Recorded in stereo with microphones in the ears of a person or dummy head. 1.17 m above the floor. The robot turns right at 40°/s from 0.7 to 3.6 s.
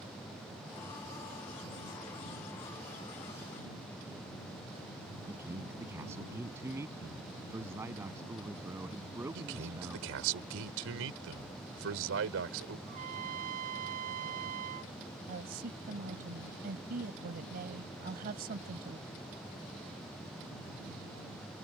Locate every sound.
5.3 s a man speaking: 15° right (ahead or behind)
9.3 s a man speaking: 75° right (ahead or behind)
12.9 s a trumpet: 50° right (ahead or behind)
15.3 s a woman speaking: 50° right (ahead or behind)